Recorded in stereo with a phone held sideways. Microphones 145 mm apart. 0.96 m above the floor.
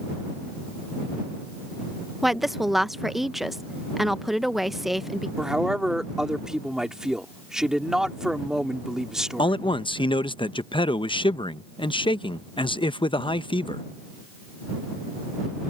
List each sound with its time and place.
2.2 s a woman speaking: centre (ahead or behind)
5.4 s a man speaking: 5° right (ahead or behind)
9.4 s a man speaking: 35° left (ahead or behind)